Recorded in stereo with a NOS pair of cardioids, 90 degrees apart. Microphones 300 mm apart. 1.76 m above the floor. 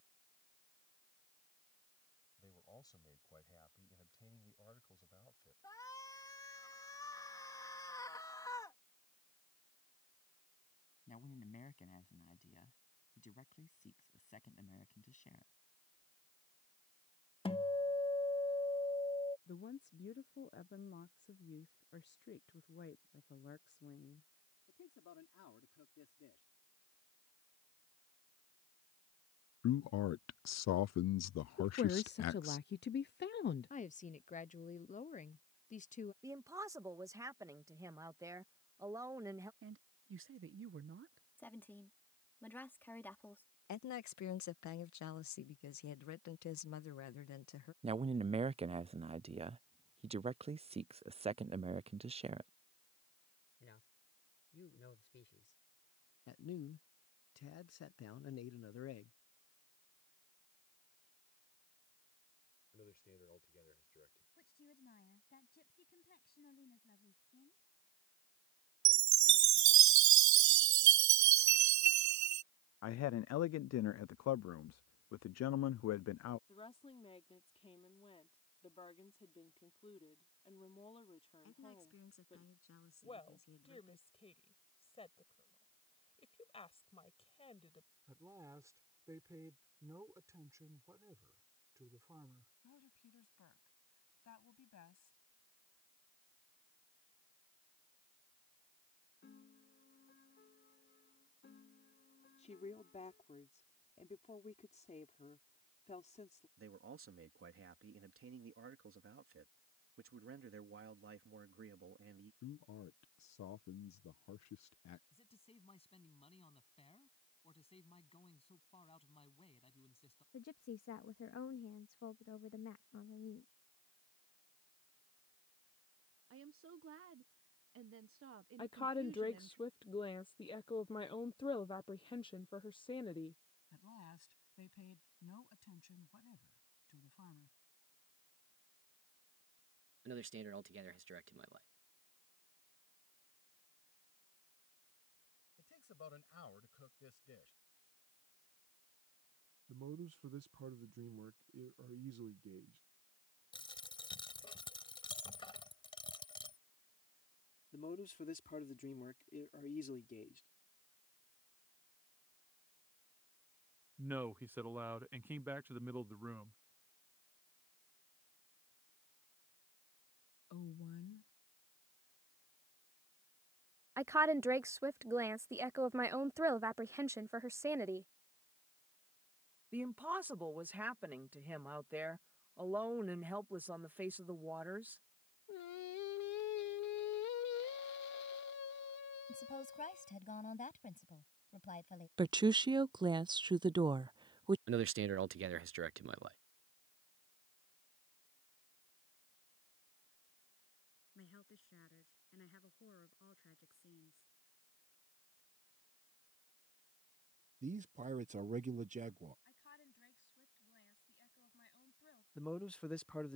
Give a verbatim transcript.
They were also made quite happy in obtaining the articles of outfit. Now when an American has an idea, he directly seeks a second American to share it. The once beautiful ebon locks of youth are streaked with white like a lark's wing. It takes about an hour to cook this dish. True art softens the harshest Where is such acts. a lackey to be found? I have seen it gradually lowering. These two... The impossible was happening to him out there, alone and... And you say that you were not? Seventeen. Madras curried apples. Edna experienced a pang of jealousy because he had written to his mother rather than to her. Now when an American has an idea, he directly seeks a second American to share it. Now, you know the species. At noon, Tad sat down and ate another egg. Another standard altogether has directed. Which do you admire? That gypsy complexion or Luna's lovely skin? I had an elegant dinner at the club rooms with a gentleman who had been out. The wrestling magnates came and went. The bargains had been concluded, and Romola returned Edna home. experienced a pang of jealousy well, because he had dear Miss Katie, said the colonel, if you ask my candid... At last, they paid no attention whatever to the farmer. Go to Petersburg. That will be best. She reeled backwards, and before we could save her, fell senseless. They were also made quite happy in obtaining the articles of outfit, which would render their wild life more agreeable and the... True art softens the harshest act. Is it to save my spending money on the fair? Or to save my going so far out of my way that you insist on... The gypsy sat with her own hands folded over the mat on her knee. I am so glad... And then stop. I caught in Drake's and... swift glance the echo of my own thrill of apprehension for her sanity. At last, they paid no attention whatever to the farmer. Another standard altogether has directed my life. It takes about an hour to cook this dish. The motives for this part of the dream work are easily gauged. The motives for this part of the dream work are easily gauged. No, he said aloud, and came back to the middle of the room. Oh, one. I caught in Drake's swift glance the echo of my own thrill of apprehension for her sanity. The impossible was happening to him out there, alone and helpless on the face of the waters. Suppose Christ had gone on that principle, replied Felipe. Bertuccio glanced through the door, which... Another standard altogether has directed my life. My health is shattered, and I have a horror of all tragic scenes. These pirates are regular jaguar. I caught in Drake's swift glance the echo of my own thrill. The motives for this part of the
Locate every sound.
2.4 s a man speaking: 15° left
5.6 s a shout: 10° left
11.1 s a man speaking: 25° left
17.4 s a guitar: 20° left
19.5 s a woman speaking: 35° left
24.7 s a man speaking: 70° left
29.6 s a man speaking: 60° left
31.6 s a woman speaking: 35° left
33.7 s a woman speaking: 25° left
36.2 s a woman speaking: 10° right
39.6 s a woman speaking: 45° right
41.4 s a woman speaking: 5° left
43.7 s a woman speaking: 70° left
47.8 s a man speaking: 20° right
53.6 s a man speaking: 40° left
56.3 s a man speaking: 60° left
62.7 s a man speaking: 30° left
64.4 s a woman speaking: 30° left
68.8 s a chime: 70° right
72.8 s a man speaking: 60° left
76.5 s a woman speaking: 20° left
81.4 s a woman speaking: 45° left
83.0 s a woman speaking: 20° left
88.1 s a woman speaking: 10° right
92.6 s a woman speaking: 65° left
99.2 s a piano: 35° left
102.4 s a woman speaking: 25° left
106.6 s a man speaking: 45° right
112.4 s a man speaking: 65° left
115.1 s a man speaking: 20° left
120.3 s a woman speaking: 55° left
126.3 s a woman speaking: 50° right
128.6 s a woman speaking: 15° left
133.7 s a woman speaking: 60° left
140.1 s a man speaking: 40° right
145.6 s a man speaking: 50° left
149.7 s a man speaking: 55° right
153.5 s a dropped coin: 15° left
157.7 s a man speaking: 30° left
164.0 s a man speaking: 5° right
170.5 s a woman speaking: 65° left
174.0 s a woman speaking: 10° right
179.7 s a woman speaking: 5° right
185.5 s singing: 70° left
189.3 s a woman speaking: 25° left
192.2 s a woman speaking: 15° right
194.7 s a man speaking: 45° right
201.2 s a woman speaking: 45° left
207.6 s a man speaking: 25° right
209.4 s a woman speaking: 40° left
212.3 s a man speaking: 5° left